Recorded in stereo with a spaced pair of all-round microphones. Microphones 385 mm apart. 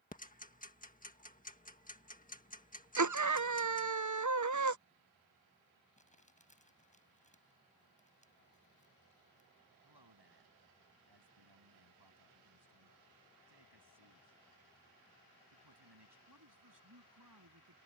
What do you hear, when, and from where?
0.1 s ticking: 20° left (ahead or behind)
3.0 s a scream: 50° right (ahead or behind)
6.0 s crumpling: 20° left (ahead or behind)
9.8 s a man speaking: 80° right
16.3 s a man speaking: 55° right (ahead or behind)